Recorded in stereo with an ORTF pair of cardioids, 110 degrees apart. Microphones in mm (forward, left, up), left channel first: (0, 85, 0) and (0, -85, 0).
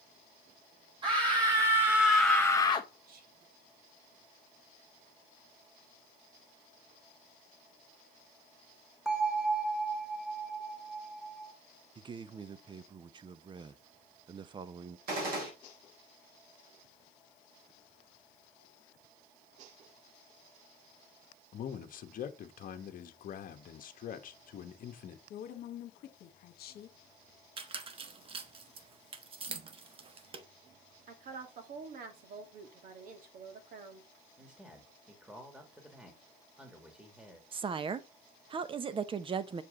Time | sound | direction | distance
1.0 | a scream | 30° right | 1.4 m
3.0 | whispering | 60° right | 2.5 m
9.1 | a bell | straight ahead | 2 m
11.9 | a man speaking | 30° right | 0.7 m
15.1 | a gunshot | 65° right | 4 m
21.5 | a man speaking | 55° left | 1.1 m
25.3 | a woman speaking | 65° left | 1.4 m
27.6 | a squeak | 35° right | 1.0 m
31.1 | a woman speaking | 55° right | 2 m
34.4 | a man speaking | 5° right | 2 m
37.5 | a woman speaking | 30° right | 0.9 m